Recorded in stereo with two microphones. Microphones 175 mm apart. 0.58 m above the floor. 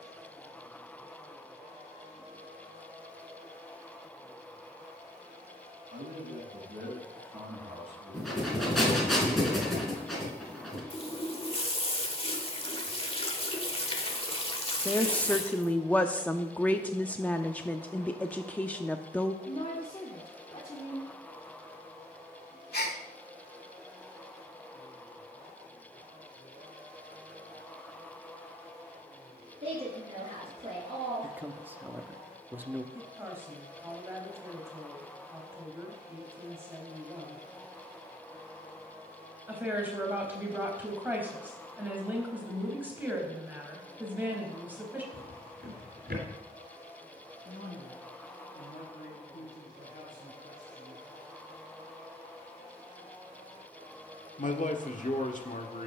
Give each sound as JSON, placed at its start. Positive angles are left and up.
{"t": 5.9, "sound": "a man speaking", "side_deg": -45, "distance_m": 3.5}
{"t": 8.1, "sound": "breathing", "side_deg": 0, "distance_m": 3.5}
{"t": 10.9, "sound": "a running tap", "side_deg": 35, "distance_m": 1.4}
{"t": 14.8, "sound": "a woman speaking", "side_deg": 10, "distance_m": 0.6}
{"t": 19.4, "sound": "a woman speaking", "side_deg": 30, "distance_m": 1.6}
{"t": 22.7, "sound": "a gasp", "side_deg": 65, "distance_m": 1.7}
{"t": 29.6, "sound": "a woman speaking", "side_deg": -35, "distance_m": 7.5}
{"t": 31.2, "sound": "a man speaking", "side_deg": -10, "distance_m": 0.7}
{"t": 32.9, "sound": "a woman speaking", "side_deg": -15, "distance_m": 3.5}
{"t": 39.5, "sound": "a woman speaking", "side_deg": -10, "distance_m": 3.5}
{"t": 45.1, "sound": "a drawer", "side_deg": -60, "distance_m": 3.5}
{"t": 47.5, "sound": "a man speaking", "side_deg": 60, "distance_m": 4.0}
{"t": 54.4, "sound": "a man speaking", "side_deg": 45, "distance_m": 1.4}